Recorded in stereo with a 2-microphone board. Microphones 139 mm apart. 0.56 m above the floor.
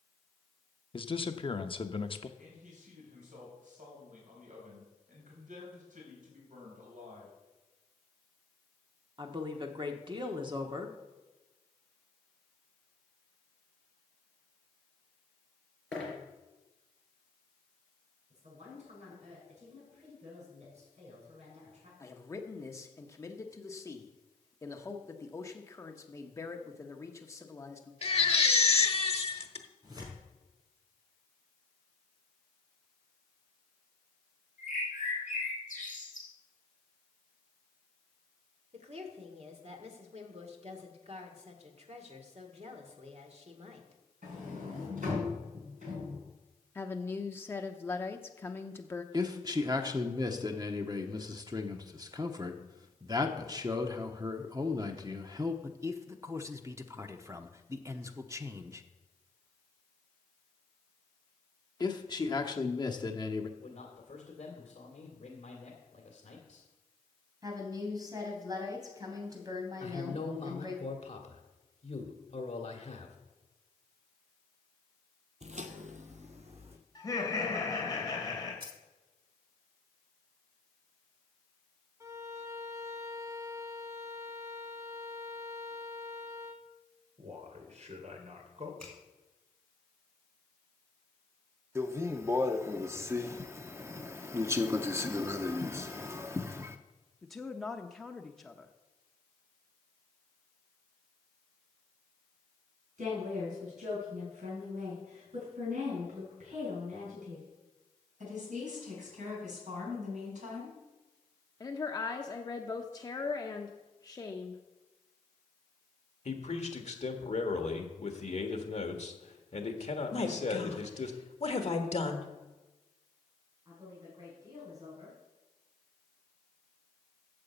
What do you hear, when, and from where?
0.9 s a man speaking: 40° left (ahead or behind), 0.7 m
2.4 s a man speaking: 75° right (ahead or behind), 4 m
9.2 s a woman speaking: 35° right (ahead or behind), 1.3 m
15.9 s a dropped coin: 5° left (ahead or behind), 4.5 m
18.3 s a woman speaking: 55° right (ahead or behind), 6.5 m
22.0 s a man speaking: 20° left (ahead or behind), 1.0 m
28.0 s a baby crying: 45° left (ahead or behind), 1.0 m
29.8 s tearing paper: 30° right (ahead or behind), 4.5 m
34.6 s a bird: 65° left (ahead or behind), 3.5 m
38.7 s a woman speaking: 50° right (ahead or behind), 1.9 m
44.2 s a sliding door: 70° right (ahead or behind), 6 m
46.8 s a woman speaking: 15° left (ahead or behind), 0.8 m
49.1 s a man speaking: 30° right (ahead or behind), 0.9 m
55.6 s a man speaking: 25° right (ahead or behind), 0.8 m
61.8 s a man speaking: 30° left (ahead or behind), 1.0 m
63.6 s a man speaking: 55° left (ahead or behind), 2 m
67.4 s a woman speaking: 30° right (ahead or behind), 3 m
69.8 s a man speaking: 50° left (ahead or behind), 1.8 m
75.4 s footsteps: 55° right (ahead or behind), 0.9 m; by 76.8 s 45° right (ahead or behind), 2 m
77.0 s laughter: 30° left (ahead or behind), 2.5 m
78.6 s keys jangling: 35° right (ahead or behind), 1.6 m
82.0 s a violin: 25° right (ahead or behind), 0.8 m
87.2 s a man speaking: 55° right (ahead or behind), 2.5 m
88.8 s a finger snap: 5° left (ahead or behind), 6.5 m
91.8 s a man speaking: 20° right (ahead or behind), 0.6 m
97.2 s a woman speaking: centre (ahead or behind), 0.6 m
103.0 s a woman speaking: 70° right (ahead or behind), 5 m
108.2 s a woman speaking: 65° right (ahead or behind), 5 m
111.6 s a woman speaking: 25° left (ahead or behind), 0.8 m
116.2 s a man speaking: 55° left (ahead or behind), 1.6 m
120.1 s a woman speaking: 45° left (ahead or behind), 1.6 m
123.7 s a woman speaking: 25° right (ahead or behind), 5 m